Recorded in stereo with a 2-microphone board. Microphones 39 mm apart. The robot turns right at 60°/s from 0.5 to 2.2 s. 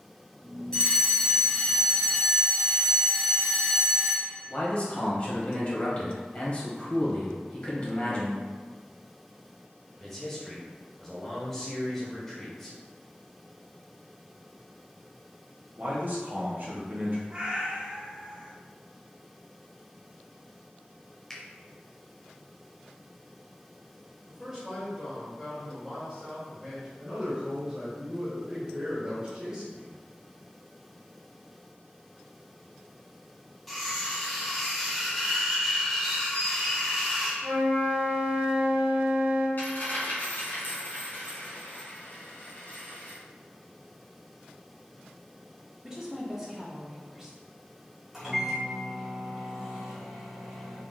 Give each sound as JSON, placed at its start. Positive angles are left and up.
{"t": 0.7, "sound": "a fire alarm", "side_deg": 25, "distance_m": 2.0}
{"t": 4.5, "sound": "a man speaking", "side_deg": 35, "distance_m": 1.5}
{"t": 10.0, "sound": "a man speaking", "side_deg": 10, "distance_m": 1.3}
{"t": 15.8, "sound": "a man speaking", "side_deg": -55, "distance_m": 1.3}
{"t": 17.3, "sound": "a cat meowing", "side_deg": -25, "distance_m": 1.0}
{"t": 21.3, "sound": "a finger snap", "side_deg": 15, "distance_m": 0.9}
{"t": 24.3, "sound": "a man speaking", "side_deg": -10, "distance_m": 1.6}
{"t": 27.0, "sound": "a man speaking", "side_deg": -15, "distance_m": 1.2}
{"t": 33.7, "sound": "cutlery clinking", "side_deg": 5, "distance_m": 1.2}
{"t": 37.4, "sound": "a flute", "side_deg": -70, "distance_m": 1.6}
{"t": 39.6, "sound": "a dropped coin", "side_deg": 55, "distance_m": 1.6}
{"t": 45.8, "sound": "a woman speaking", "side_deg": -15, "distance_m": 1.6}
{"t": 48.1, "sound": "a microwave", "side_deg": -10, "distance_m": 1.7}